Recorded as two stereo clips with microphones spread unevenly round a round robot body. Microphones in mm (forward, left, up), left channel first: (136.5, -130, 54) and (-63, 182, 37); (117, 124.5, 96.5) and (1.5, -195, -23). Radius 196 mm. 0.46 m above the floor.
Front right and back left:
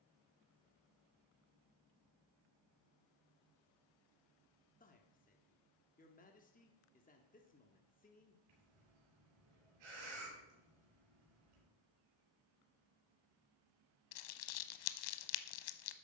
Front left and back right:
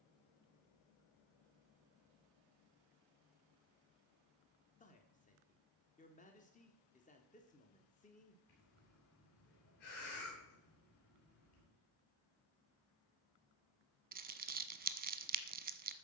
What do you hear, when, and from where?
4.8 s a man speaking: 15° right, 1.4 m
8.5 s breathing: 135° left, 8 m
14.1 s crumpling: 40° right, 0.9 m